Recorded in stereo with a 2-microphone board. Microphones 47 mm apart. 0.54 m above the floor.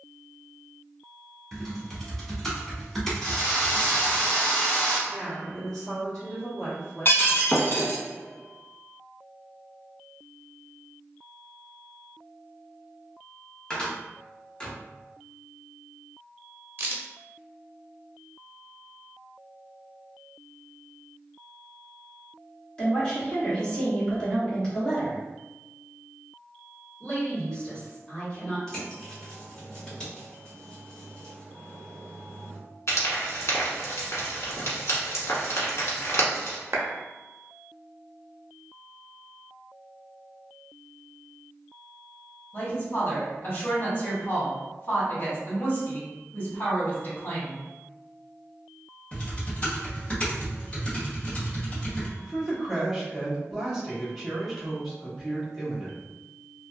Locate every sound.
1.5 s typing on a keyboard: 5° left (ahead or behind), 1.2 m
3.2 s a drill: 10° left (ahead or behind), 1.6 m
5.1 s a woman speaking: 10° left (ahead or behind), 1.2 m
7.0 s breaking glass: 50° left (ahead or behind), 0.7 m
13.7 s a cupboard door: 20° left (ahead or behind), 0.7 m
16.8 s a crack: 45° right (ahead or behind), 0.5 m
22.8 s a woman speaking: 20° left (ahead or behind), 1.1 m
27.0 s a woman speaking: 20° left (ahead or behind), 1.7 m
28.7 s a bird: 15° left (ahead or behind), 1.4 m
32.9 s frying: 70° left (ahead or behind), 1.1 m
36.7 s a clap: 50° right (ahead or behind), 0.6 m
42.5 s a woman speaking: 40° left (ahead or behind), 1.7 m
49.1 s typing on a keyboard: 25° left (ahead or behind), 1.2 m
52.2 s a man speaking: 5° left (ahead or behind), 1.3 m